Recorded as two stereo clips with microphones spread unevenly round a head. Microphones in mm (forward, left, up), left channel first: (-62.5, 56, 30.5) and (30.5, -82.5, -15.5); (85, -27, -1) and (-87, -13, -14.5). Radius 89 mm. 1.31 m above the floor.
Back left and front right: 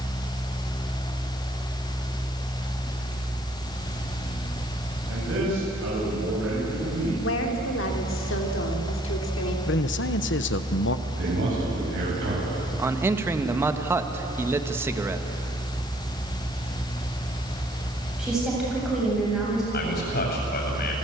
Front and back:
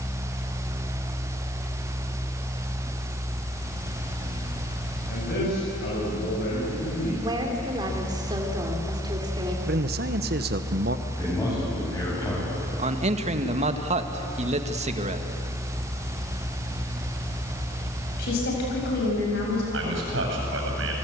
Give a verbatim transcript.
Where is the last sozo of to experience? But in the sciences of mo... They must be airtight. On entering the mud hut, he lit a cigarette. I was touched by the man.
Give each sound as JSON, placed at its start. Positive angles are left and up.
{"t": 5.1, "sound": "a man speaking", "azimuth_deg": -35, "distance_m": 8.0}
{"t": 7.2, "sound": "a woman speaking", "azimuth_deg": 105, "distance_m": 3.0}
{"t": 9.7, "sound": "a man speaking", "azimuth_deg": 145, "distance_m": 1.1}
{"t": 11.1, "sound": "a man speaking", "azimuth_deg": -75, "distance_m": 9.0}
{"t": 12.8, "sound": "a man speaking", "azimuth_deg": -130, "distance_m": 1.7}
{"t": 18.2, "sound": "a woman speaking", "azimuth_deg": 35, "distance_m": 8.0}
{"t": 19.7, "sound": "a man speaking", "azimuth_deg": 150, "distance_m": 8.5}